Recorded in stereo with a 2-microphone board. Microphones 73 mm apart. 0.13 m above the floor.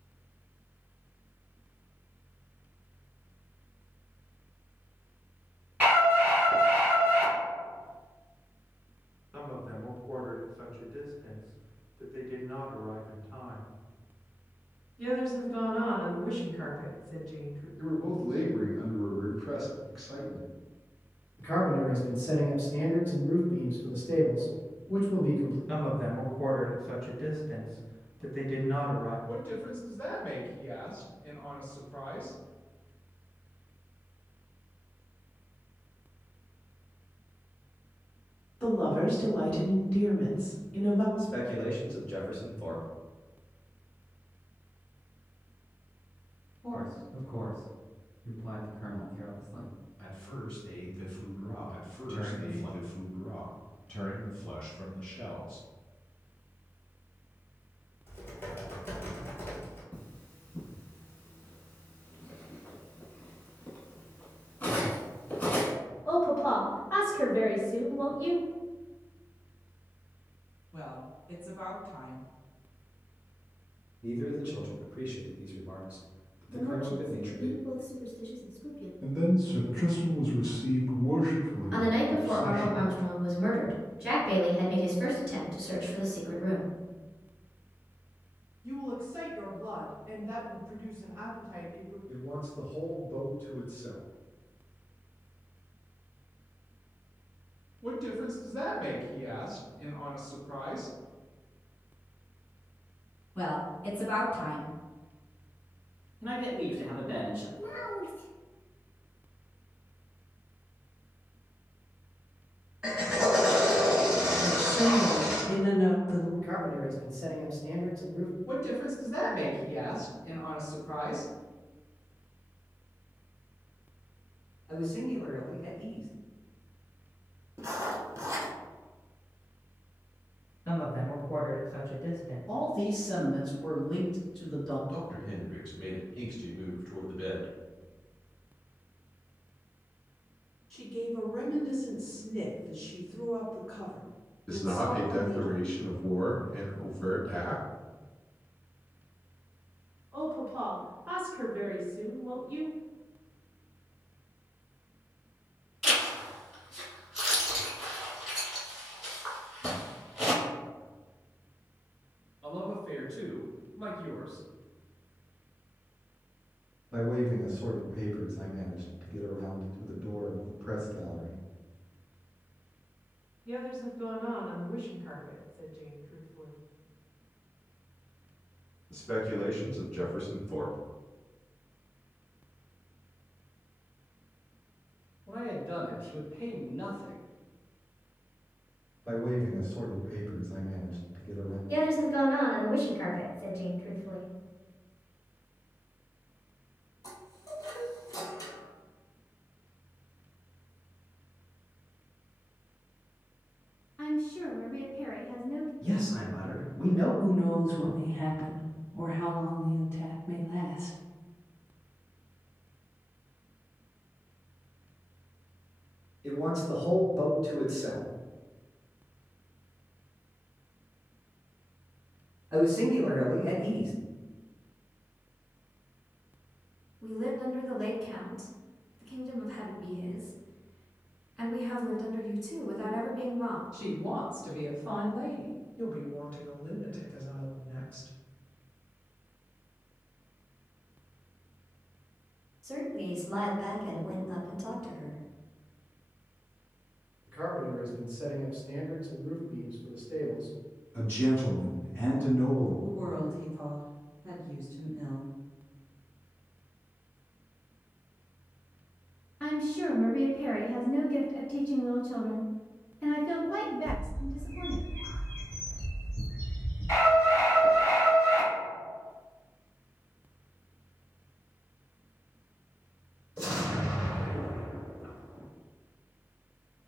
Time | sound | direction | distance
5.8 | a scream | 20° right (ahead or behind) | 1.6 m
9.3 | a man speaking | 10° right (ahead or behind) | 1.0 m
15.0 | a woman speaking | 5° left (ahead or behind) | 1.5 m
17.8 | a man speaking | centre (ahead or behind) | 1.1 m
21.4 | a man speaking | 30° left (ahead or behind) | 1.4 m
25.7 | a man speaking | 5° left (ahead or behind) | 1.6 m
29.3 | a woman speaking | 20° left (ahead or behind) | 1.2 m
38.6 | a woman speaking | 15° left (ahead or behind) | 1.9 m
41.1 | a man speaking | 20° left (ahead or behind) | 1.2 m
46.6 | a man speaking | 35° left (ahead or behind) | 1.9 m
50.0 | a man speaking | 15° left (ahead or behind) | 1.5 m
51.7 | a man speaking | 15° left (ahead or behind) | 1.8 m
58.1 | typing on a keyboard | 30° left (ahead or behind) | 1.0 m
59.9 | cutlery clinking | 20° left (ahead or behind) | 0.8 m
66.0 | a woman speaking | 30° left (ahead or behind) | 1.4 m
70.7 | a woman speaking | 25° left (ahead or behind) | 1.2 m
74.0 | a man speaking | 20° right (ahead or behind) | 1.3 m
76.5 | a woman speaking | 25° left (ahead or behind) | 1.1 m
79.0 | a man speaking | 5° right (ahead or behind) | 2.0 m
81.7 | a woman speaking | centre (ahead or behind) | 1.6 m
88.6 | a woman speaking | 30° right (ahead or behind) | 1.2 m
92.1 | a man speaking | 30° left (ahead or behind) | 1.4 m
97.8 | a woman speaking | 5° left (ahead or behind) | 1.3 m
103.3 | a woman speaking | 20° left (ahead or behind) | 1.7 m
106.2 | a man speaking | 20° right (ahead or behind) | 1.3 m
107.6 | a child speaking | 30° left (ahead or behind) | 0.8 m
112.8 | a drill | 10° right (ahead or behind) | 1.2 m
114.4 | a woman speaking | 40° left (ahead or behind) | 1.9 m
116.4 | a man speaking | 5° left (ahead or behind) | 1.2 m
118.5 | a woman speaking | 35° left (ahead or behind) | 2.0 m
124.7 | a man speaking | 15° left (ahead or behind) | 1.3 m
127.6 | writing | 40° right (ahead or behind) | 0.9 m
130.7 | a man speaking | 40° left (ahead or behind) | 2.0 m
132.5 | a man speaking | 5° left (ahead or behind) | 1.9 m
134.9 | a man speaking | 10° left (ahead or behind) | 1.6 m
140.7 | a woman speaking | 10° left (ahead or behind) | 1.8 m
144.5 | a man speaking | 10° left (ahead or behind) | 1.0 m
150.1 | a woman speaking | 30° right (ahead or behind) | 1.2 m
155.8 | a zipper | centre (ahead or behind) | 1.4 m
162.4 | a man speaking | 10° left (ahead or behind) | 2.0 m
166.9 | a man speaking | 15° right (ahead or behind) | 1.3 m
173.4 | a woman speaking | 20° right (ahead or behind) | 1.2 m
178.9 | a man speaking | 10° left (ahead or behind) | 1.2 m
185.3 | a man speaking | 30° left (ahead or behind) | 1.4 m
189.1 | a man speaking | 15° left (ahead or behind) | 1.3 m
191.7 | a woman speaking | 40° left (ahead or behind) | 1.7 m
197.0 | a chime | 55° left (ahead or behind) | 0.8 m
204.0 | a woman speaking | 15° left (ahead or behind) | 1.0 m
205.8 | a man speaking | 10° left (ahead or behind) | 2.0 m
207.2 | a woman speaking | 35° left (ahead or behind) | 2.0 m
216.2 | a man speaking | 10° right (ahead or behind) | 1.1 m
222.5 | a man speaking | 20° right (ahead or behind) | 1.2 m
227.0 | a woman speaking | centre (ahead or behind) | 1.1 m
233.7 | a woman speaking | 10° right (ahead or behind) | 1.6 m
235.8 | a woman speaking | 20° left (ahead or behind) | 1.5 m
242.6 | a woman speaking | centre (ahead or behind) | 1.4 m
247.3 | a man speaking | 20° right (ahead or behind) | 1.1 m
250.9 | a man speaking | 25° left (ahead or behind) | 1.7 m
252.8 | a woman speaking | 20° right (ahead or behind) | 1.4 m
259.4 | a woman speaking | 15° left (ahead or behind) | 1.0 m
263.9 | a bird | 20° left (ahead or behind) | 1.9 m
266.9 | a scream | 35° left (ahead or behind) | 1.9 m
273.4 | an explosion | 15° left (ahead or behind) | 1.6 m